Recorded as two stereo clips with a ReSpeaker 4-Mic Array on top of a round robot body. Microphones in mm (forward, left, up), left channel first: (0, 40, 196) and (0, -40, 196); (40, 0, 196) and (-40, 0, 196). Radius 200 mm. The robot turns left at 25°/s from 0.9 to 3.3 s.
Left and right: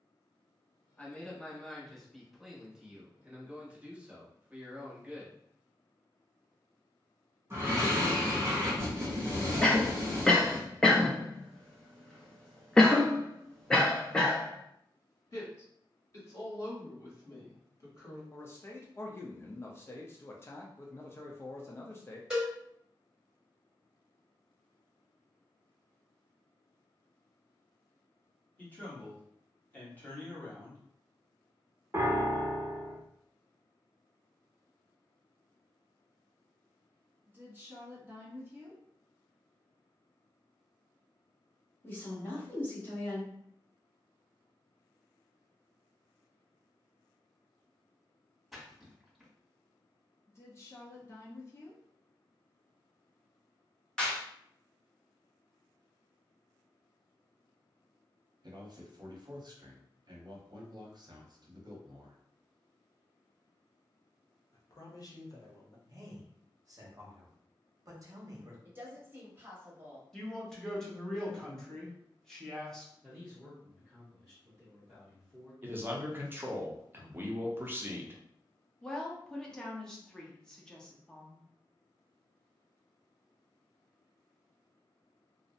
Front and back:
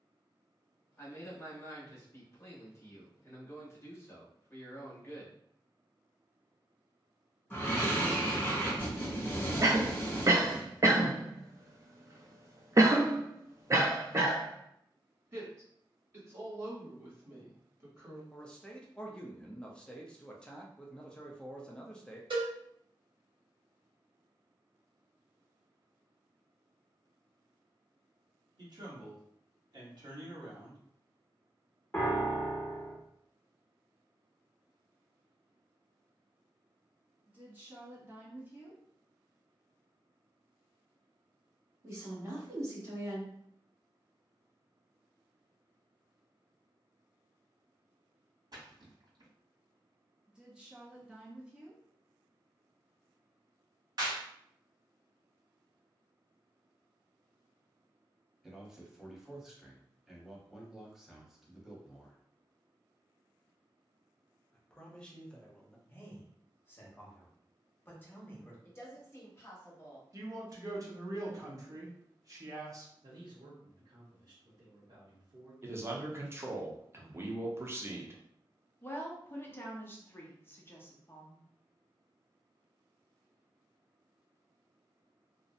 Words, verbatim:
I made up my mind to speak plainly to you, and I'm going to do so, for your own good. It, it's all over with me. The colonel... Or a state or union of states to attack with military force another state... He trembled, and turning around... Did Charlotte dine with you? We saw nothing, citoyenne. Did Charlotte dine with you? Get off at forty-fourth Street and walk one block south to the Biltmore. I promise you that I will not... Hey, said Otto. But tell me, or... It doesn't seem possible. Do you want to go to the real country? She asked. Now these workmen accomplished what they were about in four... It is under control, and we will proceed. Well, put it down as three, suggested Paul.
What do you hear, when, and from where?
1.0 s a man speaking: 30° left, 1.3 m; by 5.3 s 30° right, 1.3 m
7.5 s breathing: 55° right, 1.5 m
9.6 s a cough: 165° left, 0.8 m
15.3 s a woman speaking: 130° left, 1.9 m
18.3 s a man speaking: 70° left, 0.7 m
22.3 s a cowbell: 170° right, 1.1 m
28.6 s a man speaking: 155° left, 1.5 m
31.9 s a piano: 60° right, 1.0 m
37.3 s a woman speaking: 135° right, 1.5 m
41.8 s a woman speaking: 145° left, 1.5 m
48.5 s a splash: 175° left, 1.9 m
50.3 s a woman speaking: 110° left, 0.7 m
54.0 s a clap: 170° left, 1.4 m
58.4 s a man speaking: 95° right, 1.0 m
64.5 s a man speaking: 75° left, 0.9 m
65.9 s a man speaking: 60° right, 1.1 m
68.7 s a woman speaking: 40° right, 1.2 m
70.1 s a man speaking: 170° left, 1.3 m
73.0 s a man speaking: 175° right, 1.2 m
75.6 s a man speaking: 140° right, 0.8 m
78.8 s a woman speaking: 15° left, 0.9 m